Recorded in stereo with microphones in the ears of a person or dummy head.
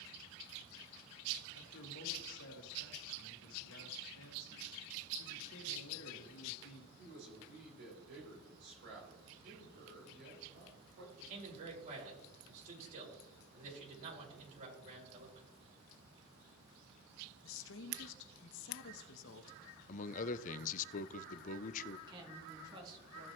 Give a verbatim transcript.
After a moment's satisfaction, the scout answered. He became aware that he was being. He was a wee bit bigger than Scrapple. Bigger, yes. He came in very quietly and stood still, as if she did not want to interrupt Graham's development. The strangest and saddest result. Among other things, he spoke of the Bogature. Can we trust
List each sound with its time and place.
1.5 s a man speaking: 75° left (ahead or behind), 1.7 m
7.0 s a man speaking: 65° right (ahead or behind), 5.5 m
11.2 s a man speaking: 45° right (ahead or behind), 5 m
17.4 s a woman speaking: 80° left, 1.1 m
19.9 s a man speaking: 45° left (ahead or behind), 0.6 m
22.1 s a woman speaking: 25° right (ahead or behind), 3 m